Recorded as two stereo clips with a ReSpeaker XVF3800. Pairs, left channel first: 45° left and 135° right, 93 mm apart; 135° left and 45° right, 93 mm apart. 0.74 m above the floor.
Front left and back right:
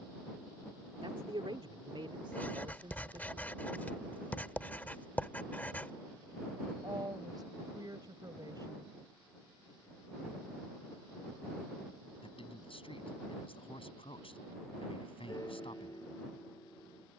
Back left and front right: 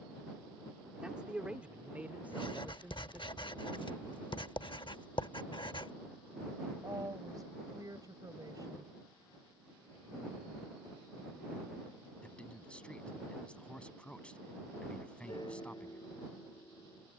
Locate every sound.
1.0 s a man speaking: 125° right; by 3.3 s 115° right
2.3 s writing: 115° left
6.8 s a woman speaking: 95° right
12.2 s a man speaking: 55° left
15.3 s a piano: 95° left